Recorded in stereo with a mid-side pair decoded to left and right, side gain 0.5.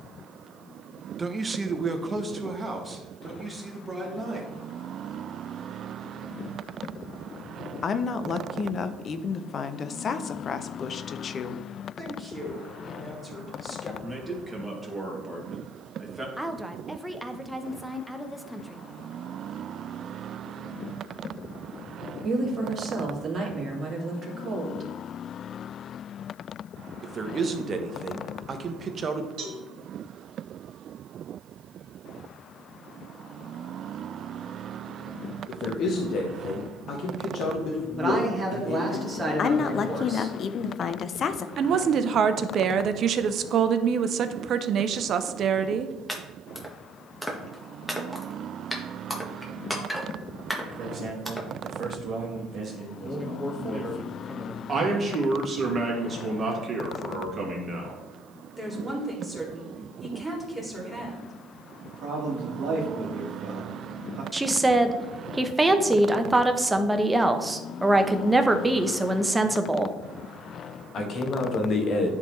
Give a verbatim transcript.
Don't you see that we are close to a house? Don't you see the bright light? I'm not lucky enough even to find a sassafras bush to chew. Thank you, he answered. When I did come up to our apartment, I found... I'll drive every advertising sign out of this country. Merely for herself, the nightmare might have left her cold. If there isn't anything, I can pitch out a... If there isn't anything, I can pitch out a bit of... But I have at last decided... I'm not lucky enough even to find a sassafras. And wasn't it hard to bear that you should have scolded me with such pertinacious austerity? For example, the first dwelling we visited was only poor flavor. I am sure Sir Magnus will not care for our coming now. There's one thing certain. He can't kiss her hand. Problems of life, my dear fellow. She said, he fancied I thought of somebody else, or I could never be so insensible. I came out on the edge.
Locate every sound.
1.2 s a man speaking: 25° right, 0.5 m; by 4.5 s 20° right, 2.5 m
7.8 s a woman speaking: 50° left, 0.5 m
12.0 s a woman speaking: 15° left, 2 m
14.0 s a man speaking: 10° right, 2 m
16.4 s a woman speaking: straight ahead, 0.8 m
22.2 s a woman speaking: 40° right, 2.5 m
27.0 s a man speaking: 40° right, 0.9 m
29.4 s a cowbell: 60° right, 2.5 m
35.5 s a man speaking: 60° left, 0.9 m
38.0 s a man speaking: 25° right, 1.9 m
39.4 s a woman speaking: 50° left, 0.5 m
41.6 s a woman speaking: 55° right, 0.6 m
46.1 s chopping: 5° left, 1.2 m
50.8 s a man speaking: 50° right, 1.4 m
53.0 s a man speaking: 5° left, 1.8 m
54.7 s a man speaking: 30° right, 2 m
58.6 s a woman speaking: straight ahead, 2.5 m
61.9 s a man speaking: 60° right, 1.5 m
64.3 s a woman speaking: 10° right, 0.8 m
70.9 s a man speaking: 50° left, 1.1 m